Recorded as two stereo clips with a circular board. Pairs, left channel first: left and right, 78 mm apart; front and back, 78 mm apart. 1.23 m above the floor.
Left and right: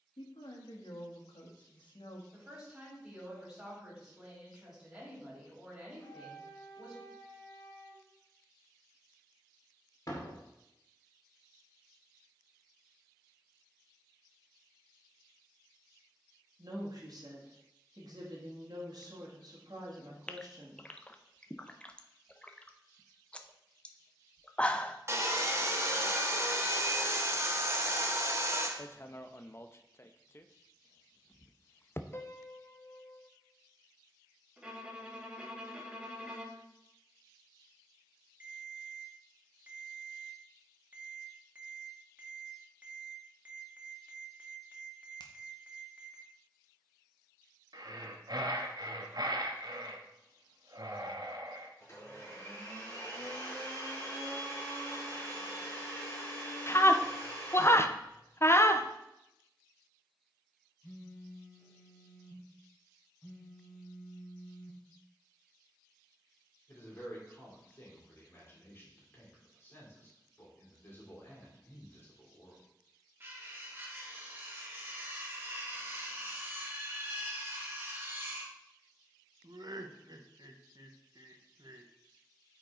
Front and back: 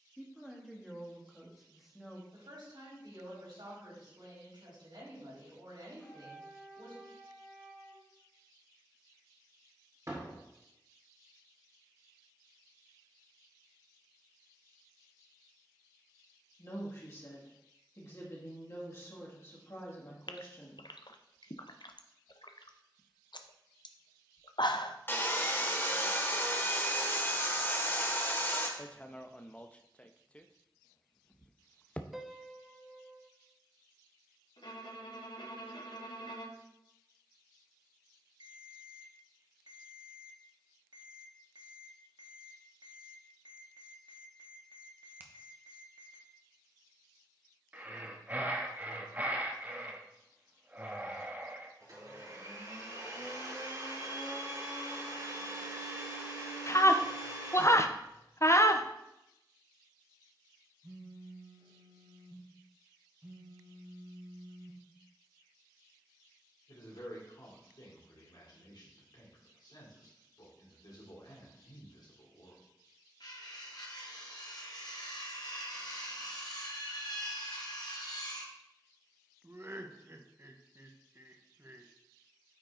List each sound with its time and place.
0.2 s a woman speaking: 90° left, 2.0 m
2.3 s a woman speaking: 170° right, 4.5 m
6.0 s a flute: 80° left, 2.5 m
10.1 s a door slam: 130° left, 2 m
16.6 s a woman speaking: 55° right, 2 m
20.3 s a gasp: 15° left, 0.6 m
25.1 s sawing: 55° right, 1.2 m
28.8 s hammering: 65° left, 0.5 m
32.1 s a piano: 100° left, 0.6 m
34.6 s a violin: 10° right, 1.5 m
38.4 s a ringtone: 160° right, 1.8 m
45.2 s a finger snap: 115° left, 1.1 m
47.7 s breathing: 115° right, 1.0 m
51.8 s a blender: 150° left, 4 m
56.7 s a scream: 40° left, 0.6 m
60.8 s a phone buzzing: 170° left, 4 m
66.7 s a man speaking: 30° left, 3.5 m
73.2 s cutlery clinking: 30° right, 1.7 m
79.4 s laughter: 125° right, 1.0 m